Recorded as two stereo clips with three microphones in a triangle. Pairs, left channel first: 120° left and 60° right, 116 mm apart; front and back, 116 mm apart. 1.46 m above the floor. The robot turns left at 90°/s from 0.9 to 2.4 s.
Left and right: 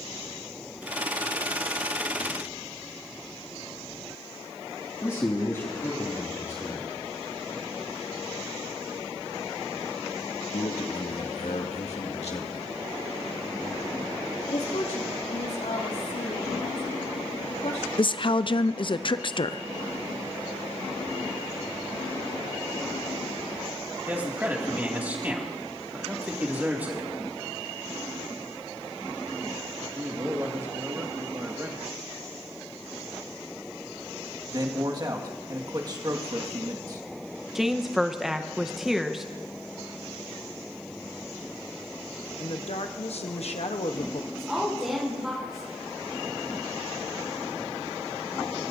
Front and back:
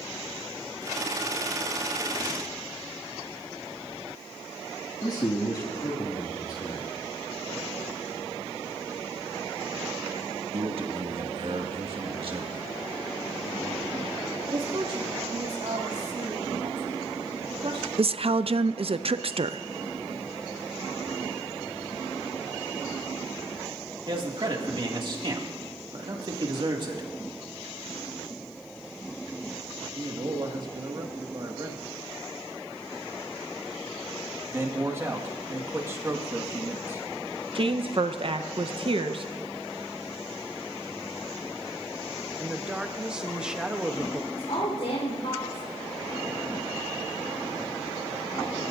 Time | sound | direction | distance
5.0 | a man speaking | 55° left | 2.5 m
10.5 | a man speaking | 140° left | 1.9 m
14.5 | a woman speaking | 145° left | 2.5 m
18.0 | a woman speaking | 155° left | 0.5 m
24.1 | a man speaking | 135° right | 2.5 m
29.8 | a man speaking | 130° right | 1.9 m
34.5 | a man speaking | 115° right | 1.8 m
37.5 | a woman speaking | 145° right | 0.9 m
42.4 | a woman speaking | 95° left | 1.0 m
44.3 | a woman speaking | 25° left | 4 m